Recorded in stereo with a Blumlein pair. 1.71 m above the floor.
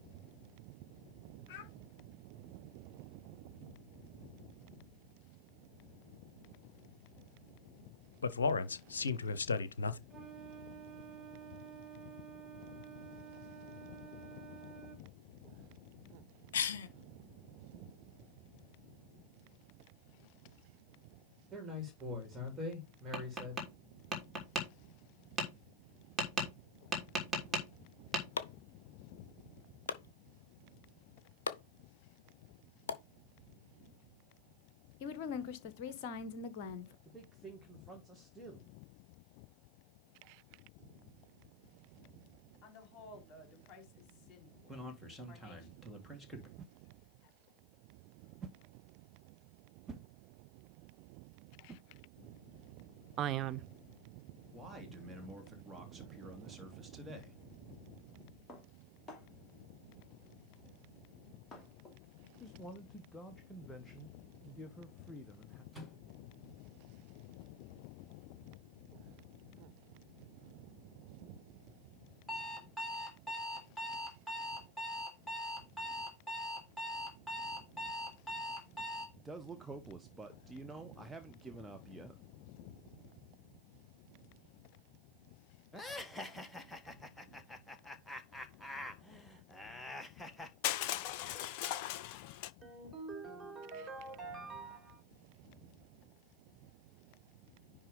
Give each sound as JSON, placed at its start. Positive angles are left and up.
{"t": 1.5, "sound": "a child speaking", "azimuth_deg": 45, "distance_m": 2.5}
{"t": 8.2, "sound": "a man speaking", "azimuth_deg": 70, "distance_m": 0.8}
{"t": 10.1, "sound": "a flute", "azimuth_deg": -15, "distance_m": 1.9}
{"t": 16.5, "sound": "a cough", "azimuth_deg": 60, "distance_m": 1.3}
{"t": 21.5, "sound": "a man speaking", "azimuth_deg": -15, "distance_m": 3.0}
{"t": 23.1, "sound": "tapping", "azimuth_deg": -15, "distance_m": 3.0}
{"t": 28.4, "sound": "chopping", "azimuth_deg": 65, "distance_m": 0.8}
{"t": 35.0, "sound": "a woman speaking", "azimuth_deg": 45, "distance_m": 1.1}
{"t": 37.0, "sound": "a man speaking", "azimuth_deg": 0, "distance_m": 2.0}
{"t": 42.6, "sound": "a woman speaking", "azimuth_deg": 35, "distance_m": 4.0}
{"t": 44.7, "sound": "a man speaking", "azimuth_deg": 5, "distance_m": 3.0}
{"t": 46.6, "sound": "a whoosh", "azimuth_deg": -25, "distance_m": 0.9}
{"t": 53.2, "sound": "a man speaking", "azimuth_deg": -30, "distance_m": 0.8}
{"t": 54.5, "sound": "a man speaking", "azimuth_deg": -15, "distance_m": 3.0}
{"t": 58.5, "sound": "dishes clattering", "azimuth_deg": 15, "distance_m": 2.5}
{"t": 62.4, "sound": "a man speaking", "azimuth_deg": 10, "distance_m": 1.2}
{"t": 65.7, "sound": "a microwave", "azimuth_deg": 0, "distance_m": 4.0}
{"t": 72.3, "sound": "an alarm clock", "azimuth_deg": 10, "distance_m": 3.0}
{"t": 79.2, "sound": "a man speaking", "azimuth_deg": -10, "distance_m": 0.8}
{"t": 85.7, "sound": "laughter", "azimuth_deg": 10, "distance_m": 1.6}
{"t": 90.6, "sound": "crushing", "azimuth_deg": 45, "distance_m": 0.6}
{"t": 92.6, "sound": "a ringtone", "azimuth_deg": -5, "distance_m": 3.5}